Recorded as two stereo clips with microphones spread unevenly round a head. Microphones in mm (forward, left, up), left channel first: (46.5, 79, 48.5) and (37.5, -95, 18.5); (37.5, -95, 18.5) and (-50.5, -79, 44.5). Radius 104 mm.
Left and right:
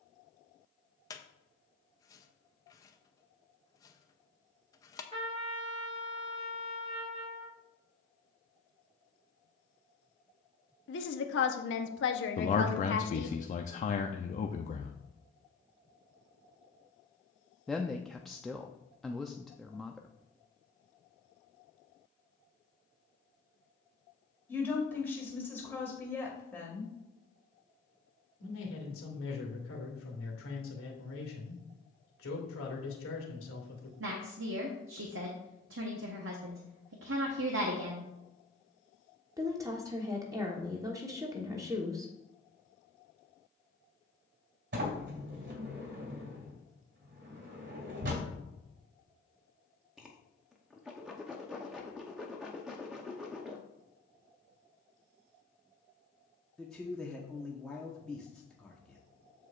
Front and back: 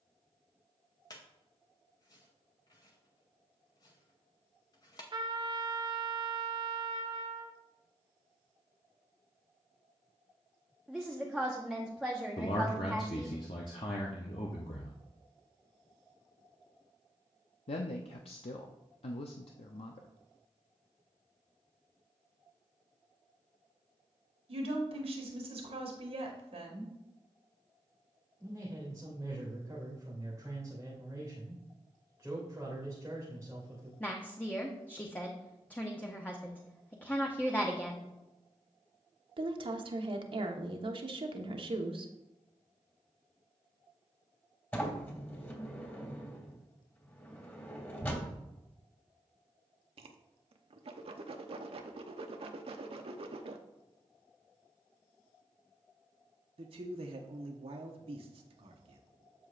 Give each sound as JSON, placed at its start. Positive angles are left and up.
{"t": 1.1, "sound": "a squeak", "azimuth_deg": 55, "distance_m": 0.5}
{"t": 5.1, "sound": "a trumpet", "azimuth_deg": -155, "distance_m": 1.1}
{"t": 10.9, "sound": "a woman speaking", "azimuth_deg": 85, "distance_m": 0.9}
{"t": 12.4, "sound": "a man speaking", "azimuth_deg": 35, "distance_m": 0.6}
{"t": 17.7, "sound": "a woman speaking", "azimuth_deg": -5, "distance_m": 0.5}
{"t": 24.5, "sound": "a woman speaking", "azimuth_deg": 170, "distance_m": 1.9}
{"t": 28.4, "sound": "a man speaking", "azimuth_deg": 100, "distance_m": 2.5}
{"t": 34.0, "sound": "a woman speaking", "azimuth_deg": -85, "distance_m": 1.0}
{"t": 39.4, "sound": "a woman speaking", "azimuth_deg": -170, "distance_m": 1.1}
{"t": 44.7, "sound": "a sliding door", "azimuth_deg": -75, "distance_m": 2.5}
{"t": 50.0, "sound": "a whoosh", "azimuth_deg": 180, "distance_m": 0.7}
{"t": 56.6, "sound": "a man speaking", "azimuth_deg": 175, "distance_m": 0.9}